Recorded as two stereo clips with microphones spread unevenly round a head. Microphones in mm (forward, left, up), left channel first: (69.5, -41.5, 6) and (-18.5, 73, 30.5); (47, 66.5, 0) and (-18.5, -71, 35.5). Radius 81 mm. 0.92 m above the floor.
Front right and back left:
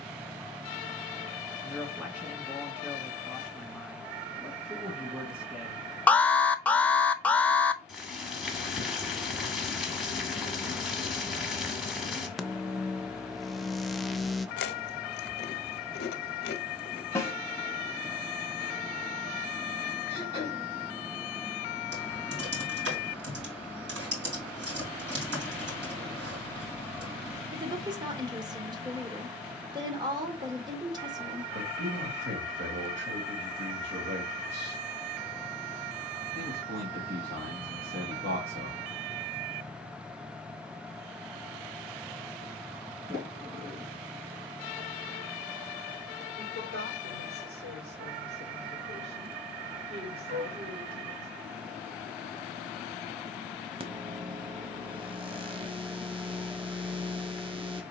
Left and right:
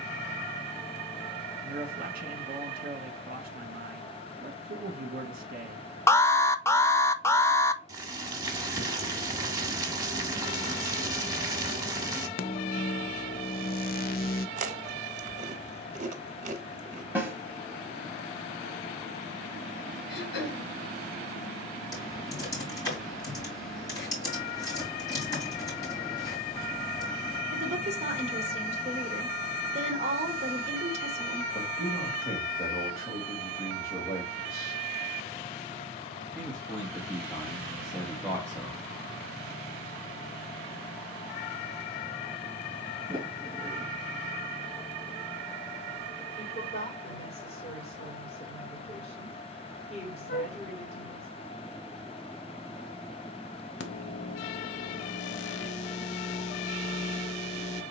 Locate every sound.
1.6 s a man speaking: 145° right, 1.4 m
6.1 s an alarm: 15° left, 0.6 m
7.9 s boiling: 155° right, 1.0 m
12.4 s a microwave: 35° left, 0.5 m
14.6 s chewing: 70° right, 0.7 m
17.1 s a snare drum: 25° right, 1.0 m
20.1 s throat clearing: 80° left, 2.5 m
21.9 s typing on a keyboard: 135° left, 4 m
27.5 s a woman speaking: 165° right, 1.1 m
31.5 s a man speaking: 130° left, 3 m
36.4 s a man speaking: 140° left, 1.8 m
43.1 s a sliding door: 175° right, 3.5 m
46.4 s a woman speaking: 115° left, 3 m
50.3 s a flute: 105° left, 2.5 m
53.8 s a microwave: 75° left, 1.0 m